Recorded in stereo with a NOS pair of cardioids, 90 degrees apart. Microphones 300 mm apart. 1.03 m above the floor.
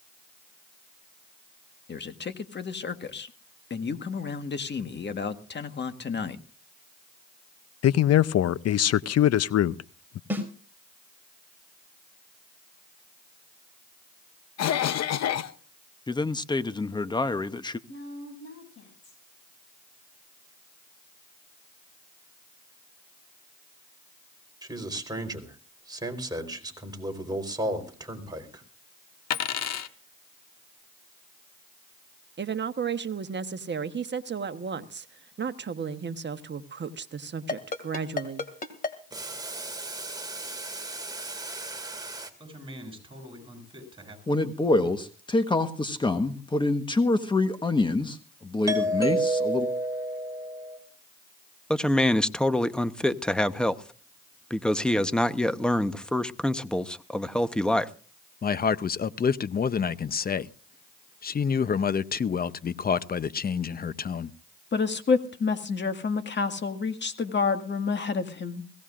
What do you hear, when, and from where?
1.9 s a man speaking: 35° left, 1.5 m
7.8 s a man speaking: 60° left, 0.7 m
10.3 s a snare drum: 5° right, 4.5 m
14.6 s a cough: 60° left, 0.8 m
16.1 s a man speaking: 15° left, 0.9 m
17.9 s a woman speaking: 45° left, 7.5 m
24.6 s a man speaking: 15° right, 4.5 m
29.3 s a dropped coin: 60° left, 1.2 m
32.4 s a woman speaking: 35° right, 1.2 m
37.5 s a ringtone: 30° left, 2.5 m
39.1 s boiling: 15° right, 2 m
42.4 s a man speaking: 15° right, 8.5 m
44.3 s a man speaking: 15° left, 1.3 m
48.7 s a doorbell: 10° right, 3.5 m
51.7 s a man speaking: 5° left, 1.0 m
58.4 s a man speaking: 30° left, 0.8 m
64.7 s a woman speaking: 35° left, 1.9 m